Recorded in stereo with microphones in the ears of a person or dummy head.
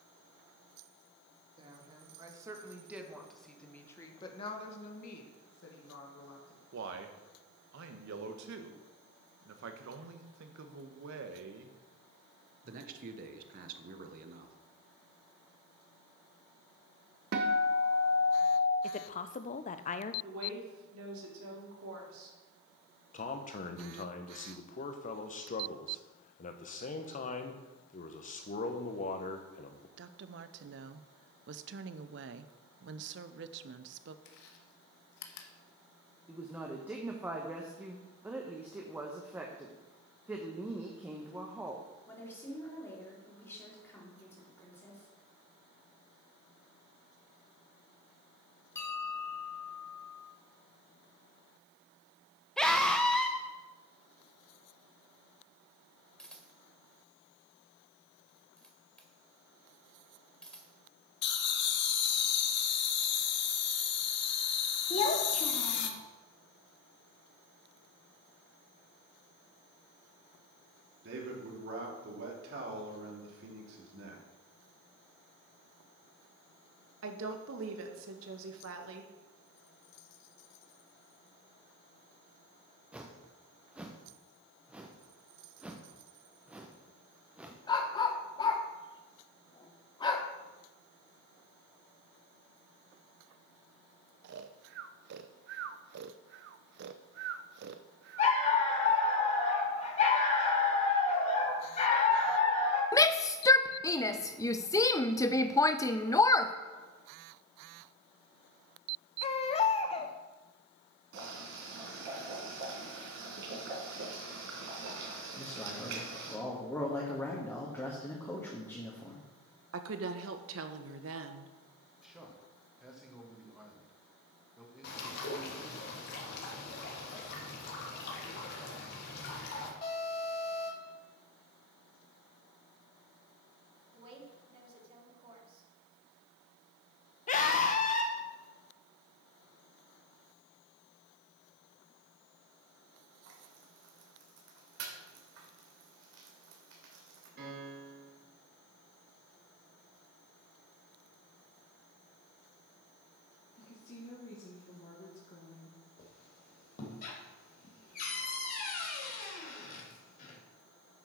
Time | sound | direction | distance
1.6 | a woman speaking | 25° right (ahead or behind) | 2.5 m
6.7 | a man speaking | 75° right (ahead or behind) | 1.3 m
12.6 | a man speaking | 45° right (ahead or behind) | 1.1 m
17.3 | a guitar | 60° right (ahead or behind) | 1.1 m
18.8 | a woman speaking | 35° left (ahead or behind) | 0.7 m
20.2 | a woman speaking | 85° right | 3 m
23.1 | a man speaking | 40° left (ahead or behind) | 1.2 m
30.0 | a woman speaking | 55° right (ahead or behind) | 0.6 m
34.2 | chewing | 70° left (ahead or behind) | 1.3 m
36.3 | a woman speaking | 15° right (ahead or behind) | 1.0 m
42.1 | a woman speaking | 15° left (ahead or behind) | 3.5 m
48.8 | a bell | 20° left (ahead or behind) | 2.0 m
52.6 | a scream | centre (ahead or behind) | 1.3 m
56.2 | a camera shutter | 10° left (ahead or behind) | 1.6 m
61.2 | laughter | 55° left (ahead or behind) | 1.0 m
64.9 | a child speaking | 45° left (ahead or behind) | 2.0 m
71.0 | a man speaking | 60° right (ahead or behind) | 3 m
77.0 | a woman speaking | 70° right (ahead or behind) | 1.8 m
82.9 | a whoosh | 10° right (ahead or behind) | 1.2 m
87.7 | a dog barking | 30° left (ahead or behind) | 1.1 m
94.2 | snoring | 65° right (ahead or behind) | 0.6 m
98.2 | a dog barking | 45° left (ahead or behind) | 2 m
102.9 | a shout | 15° left (ahead or behind) | 0.5 m
109.2 | a baby crying | 30° left (ahead or behind) | 0.9 m
111.1 | boiling | 70° right (ahead or behind) | 3 m
115.4 | a man speaking | 10° left (ahead or behind) | 1.6 m
119.7 | a woman speaking | 75° right (ahead or behind) | 1.3 m
122.0 | a man speaking | 5° right (ahead or behind) | 1.6 m
124.8 | a bird | 65° left (ahead or behind) | 2.5 m
129.8 | an alarm | 40° left (ahead or behind) | 4 m
133.9 | a woman speaking | 30° right (ahead or behind) | 3 m
137.3 | a scream | 40° left (ahead or behind) | 1.4 m
143.3 | frying | 70° right (ahead or behind) | 3 m
147.4 | a piano | 60° right (ahead or behind) | 5.5 m
153.6 | a woman speaking | 45° left (ahead or behind) | 3 m
156.0 | a squeak | 55° left (ahead or behind) | 2.5 m